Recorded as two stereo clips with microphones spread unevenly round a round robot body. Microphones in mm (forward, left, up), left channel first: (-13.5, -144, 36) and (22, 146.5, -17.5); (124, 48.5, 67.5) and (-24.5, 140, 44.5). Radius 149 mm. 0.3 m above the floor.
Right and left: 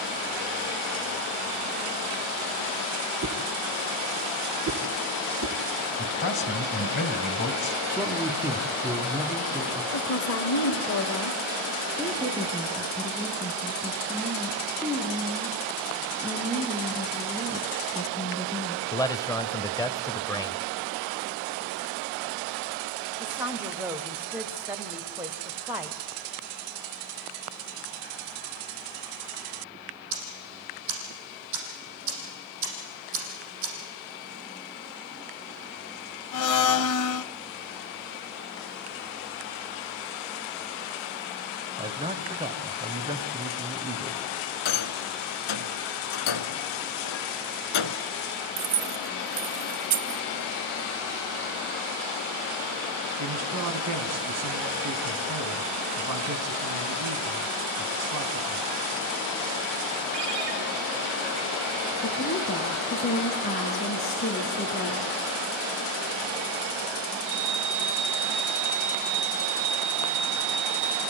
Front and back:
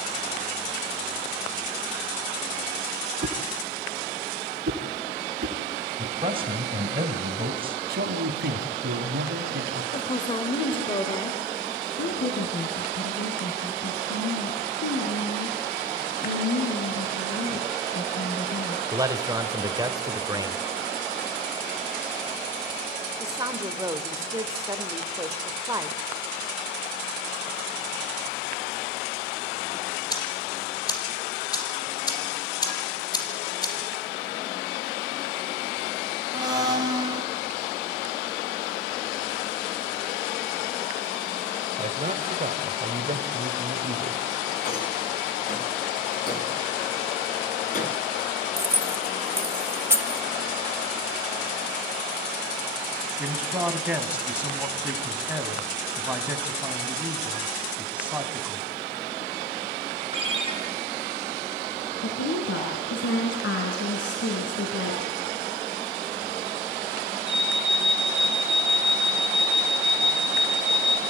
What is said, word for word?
Adjustment and editing books solo repeat will never be Blood is drawn from the guts to the brain. Cassandra rose and stood suddenly poised for flight. I've not forgotten how you rescued from the evil. We must guard against the somewhat frequent error of identifying the evil with the psychical. A blue dog is in his eyes when he sees the dead.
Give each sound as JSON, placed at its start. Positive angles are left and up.
{"t": 3.2, "sound": "a whoosh", "azimuth_deg": 130, "distance_m": 3.0}
{"t": 6.0, "sound": "a man speaking", "azimuth_deg": -155, "distance_m": 2.0}
{"t": 7.9, "sound": "a man speaking", "azimuth_deg": 165, "distance_m": 2.5}
{"t": 9.9, "sound": "a woman speaking", "azimuth_deg": -90, "distance_m": 1.7}
{"t": 11.9, "sound": "a woman speaking", "azimuth_deg": -10, "distance_m": 3.5}
{"t": 18.9, "sound": "a man speaking", "azimuth_deg": 175, "distance_m": 1.0}
{"t": 23.2, "sound": "a woman speaking", "azimuth_deg": 135, "distance_m": 1.6}
{"t": 30.1, "sound": "ticking", "azimuth_deg": 35, "distance_m": 5.5}
{"t": 36.3, "sound": "a blender", "azimuth_deg": -140, "distance_m": 0.7}
{"t": 41.8, "sound": "a man speaking", "azimuth_deg": 140, "distance_m": 1.9}
{"t": 44.6, "sound": "a rattle", "azimuth_deg": -90, "distance_m": 1.0}
{"t": 48.6, "sound": "keys jangling", "azimuth_deg": 75, "distance_m": 1.4}
{"t": 53.2, "sound": "a man speaking", "azimuth_deg": 70, "distance_m": 3.0}
{"t": 60.1, "sound": "a ringtone", "azimuth_deg": 90, "distance_m": 4.5}
{"t": 62.0, "sound": "a woman speaking", "azimuth_deg": -35, "distance_m": 4.0}
{"t": 67.3, "sound": "an alarm", "azimuth_deg": 95, "distance_m": 5.0}